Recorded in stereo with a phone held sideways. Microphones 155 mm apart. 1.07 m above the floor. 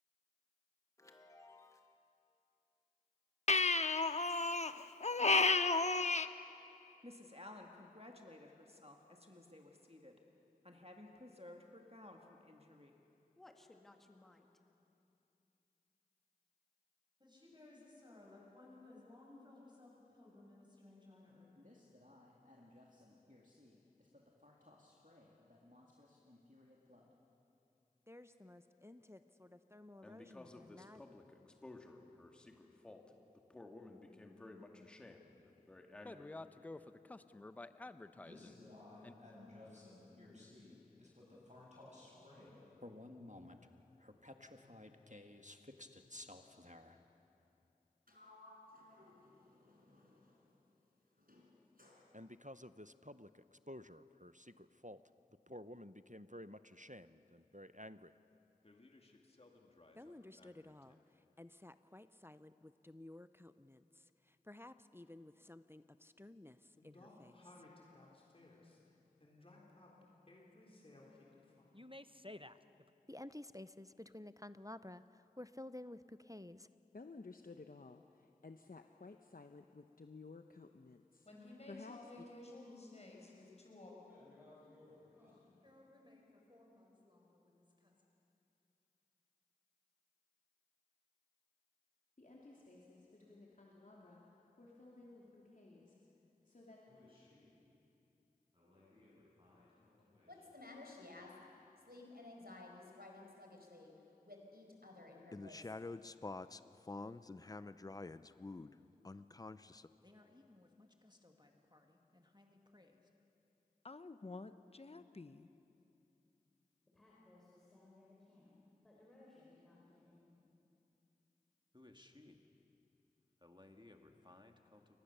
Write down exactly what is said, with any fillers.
Missus Allen congratulated herself as soon as they were seated on having preserved her gown from injury. What should not you mind? That she bears a sorrow like one who has long felt herself a pilgrim and a stranger on earth. And this that I, Adam Jeffson, here see, is but the far-tossed spray of that monstrous, infuriate flood. There's the most intense sort of thermal erosion. And because of this public exposure of her secret fault, the poor woman became very much ashamed and very angry. But we ought to go for the customer by advertising. This is why and Adam Jeffson, here see, is but the far-tossed spray. For one moment, her petrified gaze fixed itself there. And because of this public exposure of her secret fault, the poor woman became very much ashamed and very angry. Their leadership seldom dries. Belle understood it all, and sat quite silent with demure countenance, perhaps even with something of sternness in her face. You may say that. The empty spaces between the candelabra were filled in with bouquets. Belle understood it all, and sat quite silent with demure countenance. When he makes all the usual mistakes with two or there will remain for four months longer with his cousin. The empty spaces between the candelabra were filled in with bouquets, so that... Who is she? A lady of refined cultivation. What's the matter, she asked, sleep and anxiety striving sluggishly with each other in her In place. The shadowed spots, fauns and hamadryads wooed, unconscious of... They are eaten with much gusto by the party, and highly praised. I want Jappy. The pack was to stand near the cannon, but erosion did not get in. Who is she? A lady of refined cultivation.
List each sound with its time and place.
1.0 s a chime: 20° left (ahead or behind), 1.3 m
3.5 s a baby crying: 45° left (ahead or behind), 0.7 m
7.0 s a woman speaking: 40° right (ahead or behind), 1.7 m
13.4 s a woman speaking: centre (ahead or behind), 1.9 m
17.2 s a woman speaking: 30° right (ahead or behind), 8 m
21.5 s a man speaking: 55° right (ahead or behind), 2.5 m
28.1 s a woman speaking: 15° right (ahead or behind), 0.7 m
30.0 s a man speaking: 5° left (ahead or behind), 2.5 m
36.0 s a man speaking: 10° left (ahead or behind), 0.8 m
38.1 s a man speaking: 50° right (ahead or behind), 8 m
42.8 s a man speaking: 55° right (ahead or behind), 1.6 m
48.1 s a sliding door: 70° right (ahead or behind), 4 m
52.1 s a man speaking: 55° right (ahead or behind), 0.6 m
58.6 s a man speaking: 40° left (ahead or behind), 2 m
60.0 s a woman speaking: 15° right (ahead or behind), 0.6 m
66.8 s a man speaking: 40° left (ahead or behind), 4 m
71.7 s a man speaking: 35° right (ahead or behind), 0.8 m
73.1 s a woman speaking: 20° right (ahead or behind), 0.5 m
76.9 s a woman speaking: 65° left (ahead or behind), 0.8 m
81.2 s a woman speaking: 45° left (ahead or behind), 5.5 m
84.1 s a man speaking: 15° right (ahead or behind), 10 m
85.6 s a woman speaking: 30° right (ahead or behind), 5 m
92.2 s a woman speaking: 55° left (ahead or behind), 3 m
96.9 s a man speaking: 35° right (ahead or behind), 8.5 m
100.3 s a woman speaking: 90° right, 4.5 m
105.3 s a man speaking: 25° left (ahead or behind), 0.6 m
110.0 s a man speaking: 30° right (ahead or behind), 2.0 m
113.8 s a woman speaking: 40° left (ahead or behind), 0.9 m
116.9 s a woman speaking: 5° left (ahead or behind), 5 m
121.7 s a man speaking: 30° right (ahead or behind), 1.7 m